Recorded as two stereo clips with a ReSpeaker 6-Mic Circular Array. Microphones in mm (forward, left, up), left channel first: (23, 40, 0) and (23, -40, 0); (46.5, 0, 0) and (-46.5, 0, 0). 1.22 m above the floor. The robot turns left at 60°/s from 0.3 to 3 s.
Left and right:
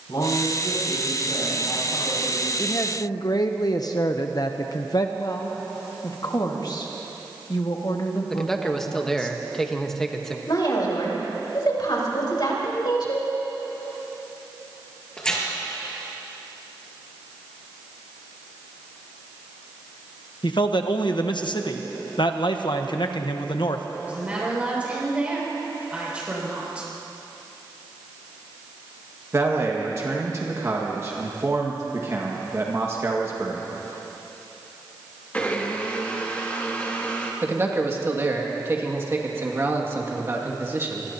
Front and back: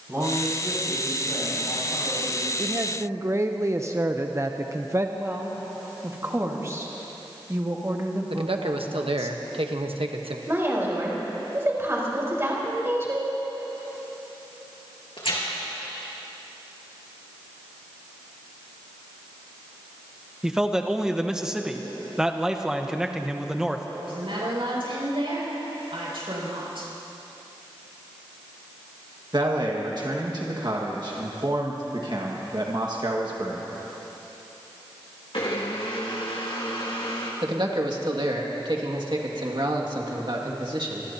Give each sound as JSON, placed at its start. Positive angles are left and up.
{"t": 0.1, "sound": "a man speaking", "azimuth_deg": 120, "distance_m": 6.5}
{"t": 2.6, "sound": "a man speaking", "azimuth_deg": 145, "distance_m": 0.7}
{"t": 5.2, "sound": "a woman speaking", "azimuth_deg": 120, "distance_m": 1.8}
{"t": 8.3, "sound": "a man speaking", "azimuth_deg": 175, "distance_m": 1.2}
{"t": 10.5, "sound": "a woman speaking", "azimuth_deg": 120, "distance_m": 4.5}
{"t": 15.2, "sound": "tearing paper", "azimuth_deg": 10, "distance_m": 4.5}
{"t": 20.4, "sound": "a man speaking", "azimuth_deg": 95, "distance_m": 1.1}
{"t": 24.0, "sound": "a woman speaking", "azimuth_deg": -165, "distance_m": 6.0}
{"t": 29.3, "sound": "a man speaking", "azimuth_deg": -145, "distance_m": 1.7}
{"t": 35.3, "sound": "a blender", "azimuth_deg": 20, "distance_m": 2.0}
{"t": 37.4, "sound": "a man speaking", "azimuth_deg": -150, "distance_m": 2.0}